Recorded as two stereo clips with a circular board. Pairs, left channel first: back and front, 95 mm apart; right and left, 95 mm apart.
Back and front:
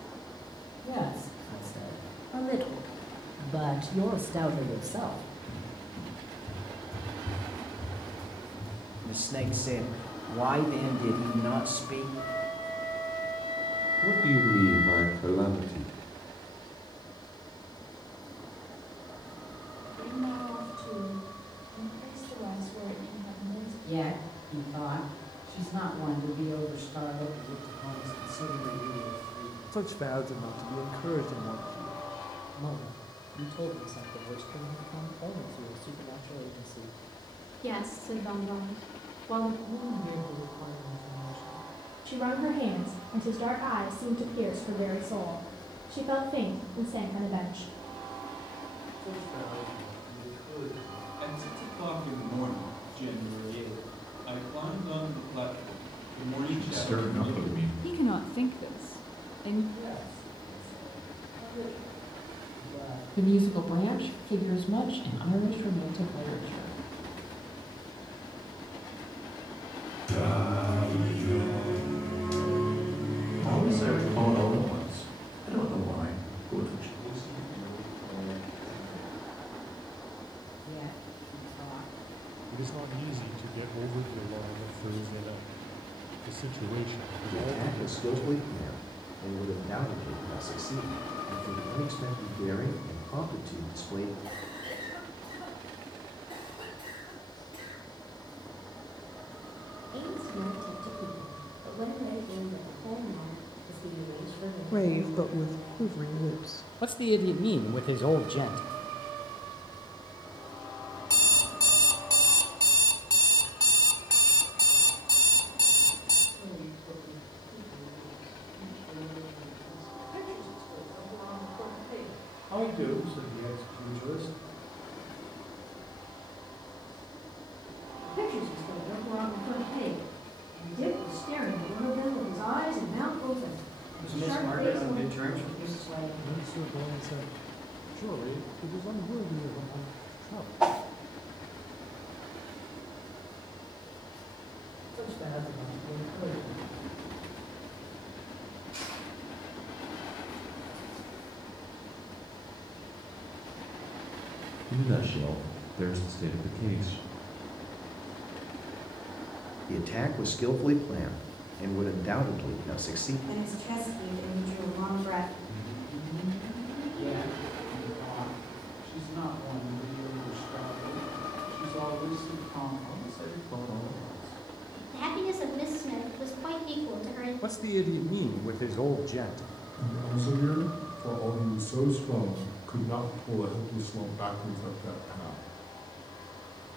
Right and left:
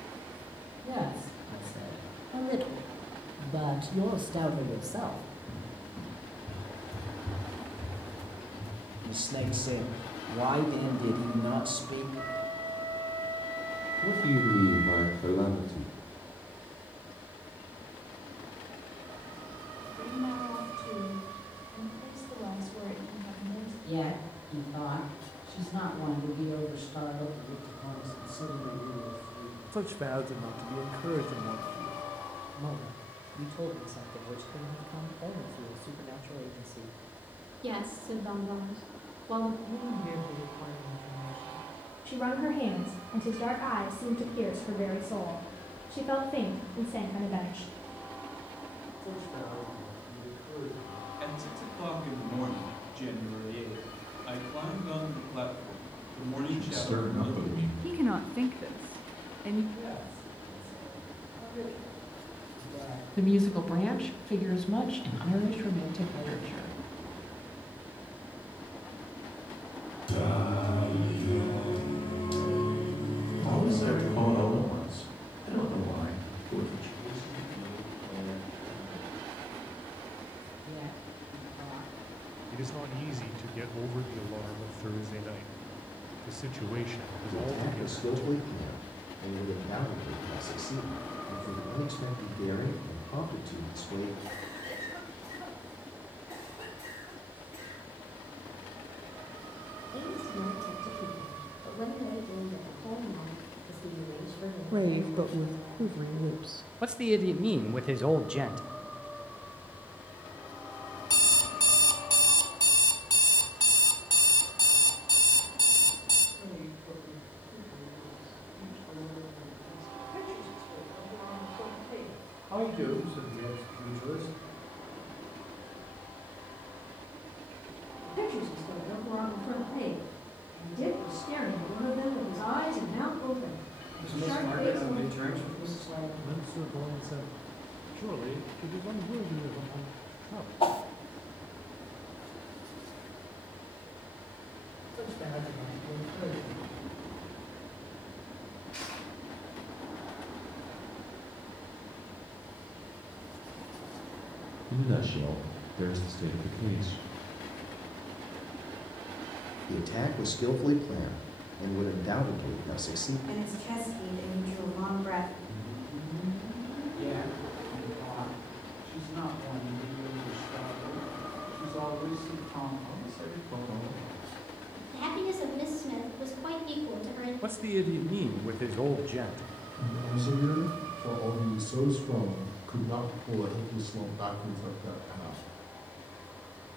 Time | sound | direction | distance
0.8 | a man speaking | 130° left | 1.9 m
5.5 | a cupboard door | straight behind | 1.0 m
9.1 | a man speaking | 70° left | 0.9 m
12.2 | a flute | 45° left | 3.5 m
14.0 | a man speaking | 110° right | 0.9 m
20.0 | a woman speaking | straight ahead | 3.5 m
23.8 | a woman speaking | 50° right | 3 m
27.4 | a man speaking | 90° right | 1.1 m
29.7 | a man speaking | 145° left | 0.6 m
32.6 | a man speaking | 150° left | 0.7 m
37.6 | a woman speaking | 120° left | 1.7 m
39.6 | a woman speaking | 15° right | 1.1 m
42.0 | a woman speaking | 20° right | 0.9 m
49.0 | a man speaking | 30° right | 3 m
51.2 | a man speaking | 5° left | 2.0 m
56.5 | a man speaking | 75° left | 1.5 m
57.8 | a woman speaking | 165° left | 0.6 m
59.7 | a man speaking | 15° left | 3 m
63.2 | a woman speaking | 175° right | 1.2 m
70.1 | singing | 100° right | 1.5 m
73.4 | a man speaking | 70° right | 2 m
77.0 | a man speaking | 5° right | 4 m
80.6 | a woman speaking | 135° left | 0.7 m
82.5 | a man speaking | 5° left | 0.6 m
87.3 | a man speaking | 115° right | 0.9 m
94.2 | a cough | 35° left | 3 m
99.9 | a woman speaking | 35° right | 1.3 m
104.7 | a woman speaking | 130° left | 0.5 m
106.8 | a man speaking | 165° left | 0.5 m
111.1 | an alarm clock | 130° right | 0.6 m
116.4 | a woman speaking | straight ahead | 3 m
120.0 | a woman speaking | 30° left | 3 m
122.5 | a man speaking | 30° left | 1.7 m
128.1 | a woman speaking | 40° right | 2.5 m
134.0 | a man speaking | 65° left | 3.5 m
136.2 | a man speaking | 150° left | 0.6 m
140.6 | a whoosh | 80° right | 0.5 m
144.9 | a man speaking | straight ahead | 3.5 m
148.7 | crushing | 10° right | 4 m
154.7 | a man speaking | 55° left | 0.8 m
159.7 | a man speaking | 110° right | 0.9 m
163.3 | a woman speaking | 20° right | 3 m
165.5 | a whoosh | 145° left | 2.0 m
166.9 | a woman speaking | 15° left | 3 m
172.8 | a man speaking | 125° left | 1.1 m
174.9 | a woman speaking | 80° left | 2.5 m
177.4 | a man speaking | 145° left | 0.7 m
179.8 | a man speaking | 115° left | 1.3 m